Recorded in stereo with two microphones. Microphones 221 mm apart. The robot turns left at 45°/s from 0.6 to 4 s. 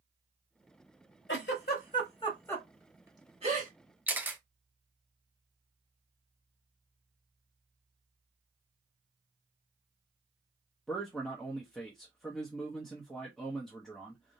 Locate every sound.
1.3 s a giggle: 60° left (ahead or behind), 1.2 m; by 3.7 s 40° right (ahead or behind), 1.2 m
4.1 s a camera shutter: 10° right (ahead or behind), 0.7 m
10.9 s a man speaking: centre (ahead or behind), 0.7 m